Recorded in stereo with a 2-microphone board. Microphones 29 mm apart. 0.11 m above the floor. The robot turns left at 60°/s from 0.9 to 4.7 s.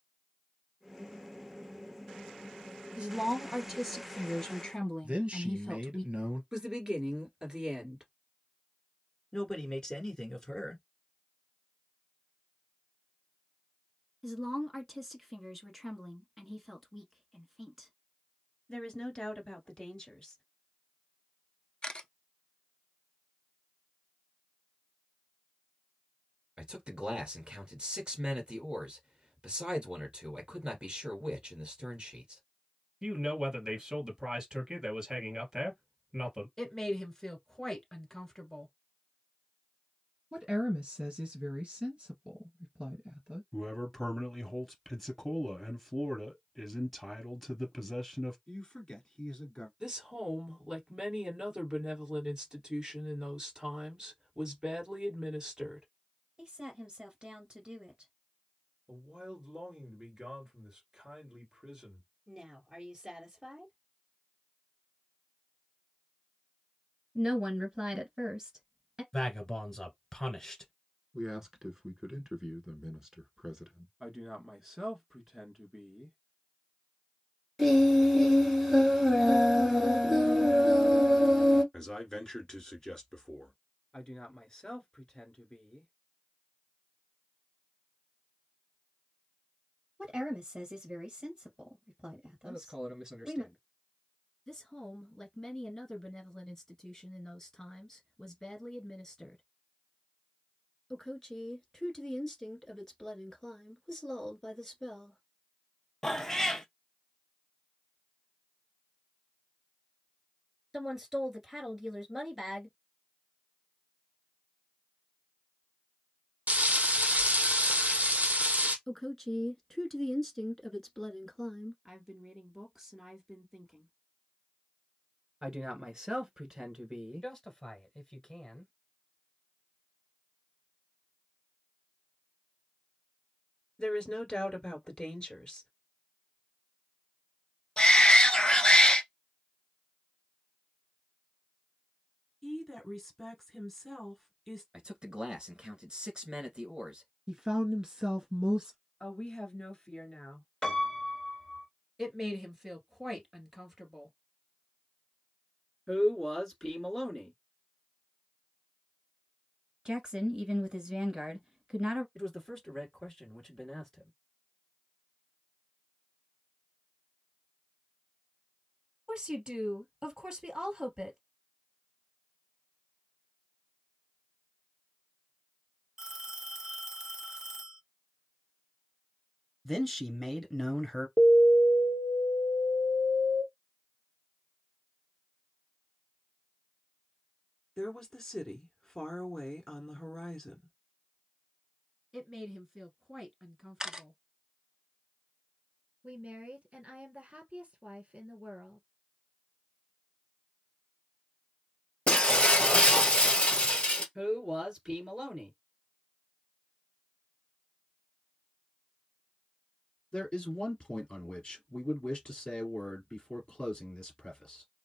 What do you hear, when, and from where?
3.0 s a woman speaking: 120° right, 1.6 m; by 6.0 s 140° left, 1.6 m
5.0 s a man speaking: 50° right (ahead or behind), 1.6 m
6.5 s a woman speaking: 20° right (ahead or behind), 1.8 m
9.3 s a man speaking: 25° left (ahead or behind), 1.4 m
14.2 s a woman speaking: centre (ahead or behind), 1.1 m
18.7 s a woman speaking: 30° left (ahead or behind), 1.5 m
21.8 s a camera shutter: 35° left (ahead or behind), 0.6 m
26.6 s a man speaking: 35° right (ahead or behind), 2.0 m
33.0 s a man speaking: 20° right (ahead or behind), 2 m
36.6 s a woman speaking: 10° left (ahead or behind), 1.5 m
40.3 s a woman speaking: 40° right (ahead or behind), 2 m
43.5 s a man speaking: 5° left (ahead or behind), 1.2 m
48.5 s a man speaking: 30° left (ahead or behind), 1.7 m
49.8 s a woman speaking: 25° right (ahead or behind), 2.0 m
56.4 s a woman speaking: 35° right (ahead or behind), 1.9 m
58.9 s a man speaking: 15° right (ahead or behind), 1.9 m
62.3 s a woman speaking: 15° right (ahead or behind), 1.9 m
67.2 s a woman speaking: 25° right (ahead or behind), 1.2 m
69.1 s a man speaking: 15° left (ahead or behind), 1.5 m
71.1 s a man speaking: 20° right (ahead or behind), 1.1 m
74.0 s a man speaking: 15° right (ahead or behind), 1.1 m
77.6 s singing: 5° right (ahead or behind), 2.0 m
81.7 s a man speaking: 20° left (ahead or behind), 1.5 m
83.9 s a man speaking: 25° left (ahead or behind), 1.5 m
90.0 s a woman speaking: 35° right (ahead or behind), 1.9 m
92.4 s a man speaking: 25° right (ahead or behind), 1.4 m
94.5 s a woman speaking: 20° left (ahead or behind), 1.9 m
100.9 s a woman speaking: 15° left (ahead or behind), 1.6 m
106.0 s a cat meowing: 15° left (ahead or behind), 0.8 m
110.7 s a woman speaking: 10° right (ahead or behind), 1.9 m
116.5 s frying: 75° right (ahead or behind), 0.8 m
118.9 s a woman speaking: 10° left (ahead or behind), 1.1 m
121.8 s a woman speaking: 10° right (ahead or behind), 1.9 m
125.4 s a man speaking: 20° right (ahead or behind), 1.1 m
127.2 s a man speaking: 20° left (ahead or behind), 1.3 m
133.8 s a woman speaking: 30° left (ahead or behind), 1.5 m
137.8 s a shout: 30° left (ahead or behind), 1.4 m
142.4 s a woman speaking: 5° left (ahead or behind), 1.5 m
144.7 s a man speaking: 30° right (ahead or behind), 1.2 m
147.3 s a woman speaking: 30° right (ahead or behind), 1.4 m
149.0 s a woman speaking: 35° left (ahead or behind), 1.3 m
150.6 s a piano: 25° left (ahead or behind), 1.6 m
152.0 s a woman speaking: 10° right (ahead or behind), 1.8 m
155.9 s a man speaking: 10° left (ahead or behind), 1.5 m
159.8 s a woman speaking: 30° right (ahead or behind), 1.6 m
162.2 s a man speaking: 15° left (ahead or behind), 1.9 m
169.1 s a woman speaking: 25° right (ahead or behind), 1.9 m
176.0 s a phone ringing: 20° right (ahead or behind), 1.9 m
179.7 s a man speaking: 5° left (ahead or behind), 1.2 m
181.2 s an alarm: 30° left (ahead or behind), 1.1 m
187.8 s a woman speaking: 15° left (ahead or behind), 1.1 m
192.1 s a woman speaking: 15° right (ahead or behind), 1.4 m
193.8 s a camera shutter: 25° right (ahead or behind), 0.6 m
196.0 s a woman speaking: 50° right (ahead or behind), 1.6 m
202.1 s breaking glass: 45° left (ahead or behind), 1.3 m
204.2 s a man speaking: 25° right (ahead or behind), 2 m
210.1 s a man speaking: 30° left (ahead or behind), 1.9 m